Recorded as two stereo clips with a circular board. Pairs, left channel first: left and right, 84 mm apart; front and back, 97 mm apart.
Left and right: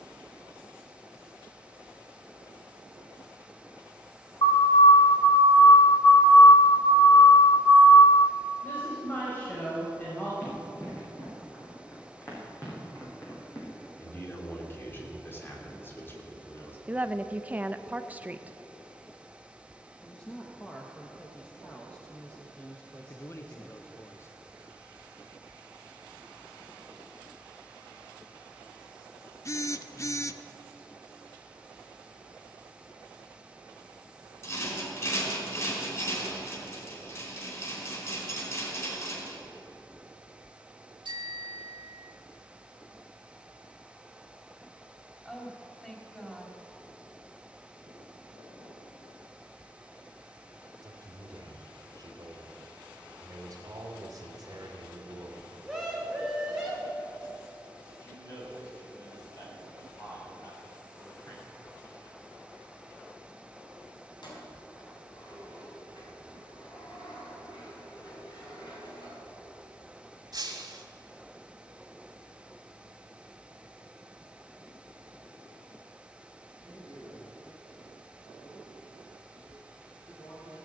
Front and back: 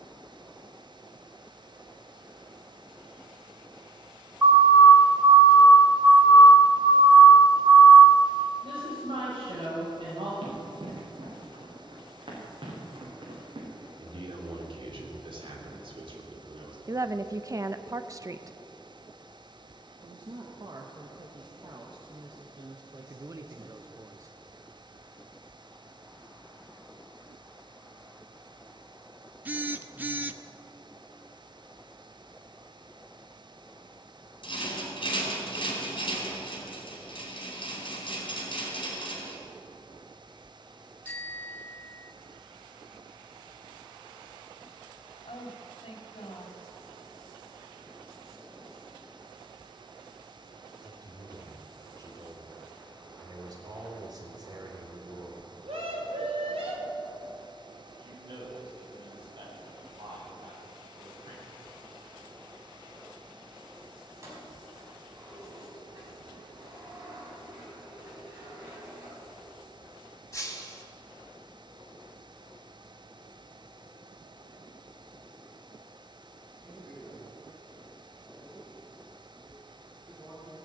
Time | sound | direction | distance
4.4 | a siren | 100° left | 4.5 m
8.6 | a woman speaking | 155° left | 5 m
10.4 | running footsteps | 150° left | 6.5 m
14.0 | a man speaking | 150° left | 3 m
16.9 | a woman speaking | 150° right | 0.7 m
20.0 | a woman speaking | 160° left | 1.4 m
23.0 | a man speaking | 135° left | 0.6 m
29.4 | a phone buzzing | 120° left | 0.6 m
34.4 | a rattle | 35° left | 4.5 m
41.0 | a bicycle bell | 70° right | 2.5 m
45.2 | a woman speaking | 5° left | 2.5 m
50.8 | a man speaking | 135° right | 2.5 m
55.6 | a scream | straight behind | 3.5 m
57.9 | a man speaking | 145° left | 6.5 m
64.1 | keys jangling | 120° left | 5 m
70.3 | breaking glass | 55° right | 2 m
76.6 | a man speaking | 110° left | 7 m